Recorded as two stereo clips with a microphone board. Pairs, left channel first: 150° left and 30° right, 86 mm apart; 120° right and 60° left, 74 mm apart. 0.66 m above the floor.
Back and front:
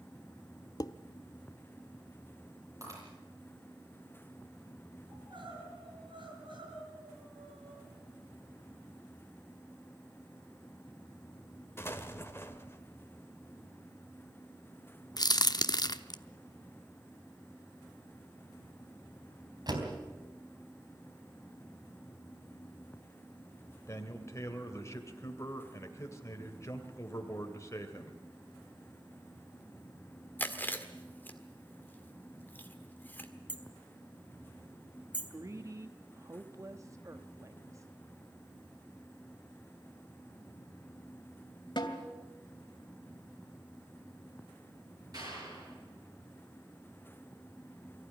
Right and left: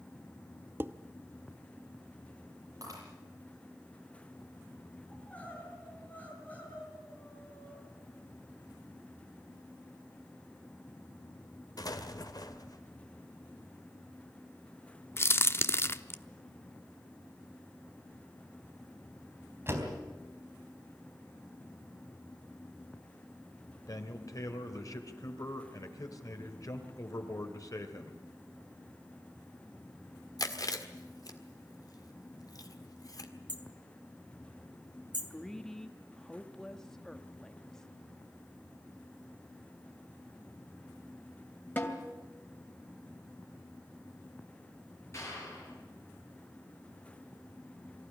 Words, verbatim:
Daniel Taylor, the ship's cooper, and a Kits native jumped overboard to save him. Greedy, hopeless earthlings.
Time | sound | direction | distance
0.8 | dishes clattering | 115° left | 0.5 m
2.8 | breaking glass | 20° left | 9 m
5.1 | crying | 50° right | 6 m
11.8 | an explosion | 150° right | 1.5 m
15.2 | a crack | 175° right | 0.7 m
19.7 | a door slam | 5° left | 3.5 m
23.9 | a man speaking | 155° right | 2.5 m
30.4 | chewing | 145° right | 1.7 m
33.5 | hammering | 45° left | 1.9 m
35.3 | a woman speaking | 40° right | 0.9 m
41.8 | a snare drum | straight behind | 2.5 m
45.1 | a clap | 70° right | 8 m